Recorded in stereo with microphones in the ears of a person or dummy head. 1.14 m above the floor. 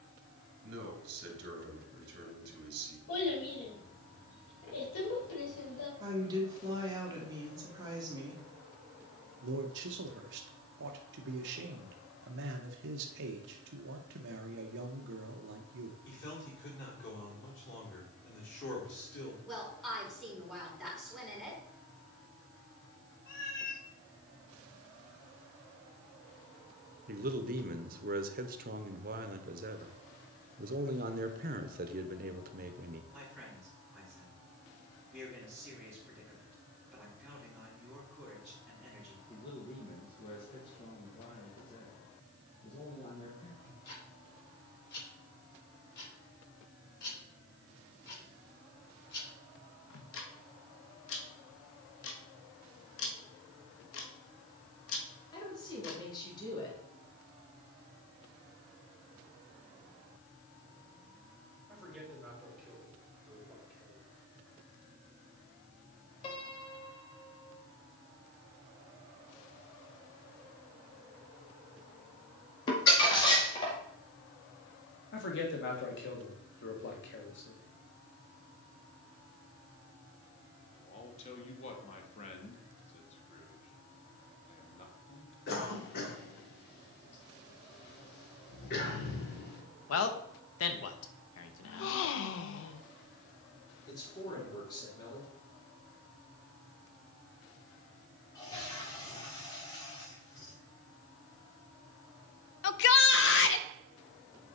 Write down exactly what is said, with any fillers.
No, said Durham, returning to his seat. Hola, miren, estamos presentando. How you did fly out at me and surprise me. Lord Chislehurst ought to be ashamed, a man of his age to want to marry a young girl like you. He felt he could not go on much longer, and the shore was still... Well, I've seen wild ducks swim in it. The little demons were as headstrong and violent as ever. It was only on their parents that he had been able to make any. My friends, I said, we are in a serious predicament, but I'm counting on your courage and energy. The little demons were as headstrong and violent as ever. It was only on their parents. I don't see what makes you do it. I forget that not don't kill me. I really want to kill you. I forget that after I killed him, you replied carelessly. I'll tell you what, my friend, said Scrooge. I am not going to... Well, then what? Harrington asked. It's foreign work, said Bella.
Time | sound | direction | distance
0.6 | a man speaking | 55° right (ahead or behind) | 3 m
3.1 | a child speaking | 85° left | 4 m
6.0 | a woman speaking | 20° right (ahead or behind) | 2.5 m
9.4 | a man speaking | 65° right (ahead or behind) | 0.8 m
16.1 | a man speaking | 60° left (ahead or behind) | 3 m
19.4 | a woman speaking | centre (ahead or behind) | 4.5 m
23.3 | a cat meowing | 50° left (ahead or behind) | 1.8 m
27.1 | a man speaking | 40° right (ahead or behind) | 0.8 m
33.1 | a man speaking | 5° left (ahead or behind) | 3.5 m
39.3 | a man speaking | 30° left (ahead or behind) | 1.7 m
43.6 | ticking | 60° left (ahead or behind) | 4.5 m
49.9 | ticking | 70° left (ahead or behind) | 1.6 m
55.3 | a woman speaking | 25° left (ahead or behind) | 2.5 m
61.7 | a man speaking | centre (ahead or behind) | 4 m
66.2 | a piano | 30° left (ahead or behind) | 1.3 m
72.7 | crumpling | 30° left (ahead or behind) | 2 m
75.1 | a man speaking | 60° left (ahead or behind) | 1.6 m
80.7 | a man speaking | 40° left (ahead or behind) | 1.9 m
85.5 | a cough | 60° left (ahead or behind) | 2.5 m
89.9 | a man speaking | 75° left (ahead or behind) | 1.0 m
91.6 | a gasp | 70° left (ahead or behind) | 0.6 m
93.9 | a man speaking | 25° left (ahead or behind) | 3 m
98.3 | a toilet flushing | 25° left (ahead or behind) | 2.5 m
102.6 | a shout | 65° left (ahead or behind) | 0.6 m